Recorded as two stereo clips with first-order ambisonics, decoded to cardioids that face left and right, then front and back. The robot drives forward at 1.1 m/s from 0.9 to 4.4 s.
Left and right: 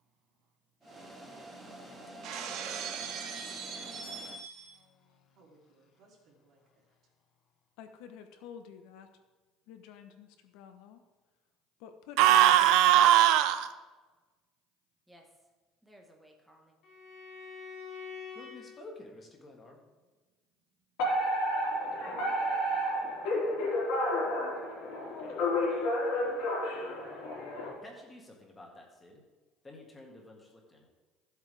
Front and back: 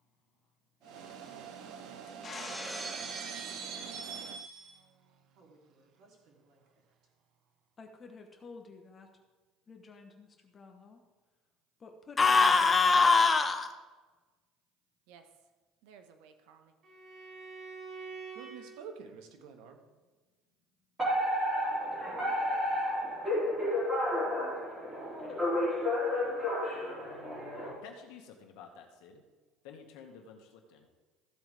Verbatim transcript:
How would your husband like that? I could have told you that, rejoined Mister Brownlow, but put ah! Yes, there's a way, Conley. Well, you've spoken, Mister Glenarm. Can't you do something about that, Sid? Then he turned to von Schlichten.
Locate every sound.
2.2 s breaking glass: 60° right, 1.1 m; by 4.8 s 155° right, 2 m
5.3 s a woman speaking: 140° right, 3 m
7.8 s a woman speaking: 70° left, 1.1 m
12.2 s a scream: 70° right, 0.7 m
15.1 s a woman speaking: straight behind, 1.4 m
16.8 s a violin: 125° left, 2.5 m
18.4 s a man speaking: 160° left, 1.5 m
21.0 s a fire alarm: 100° left, 4 m
27.8 s a man speaking: 10° left, 1.7 m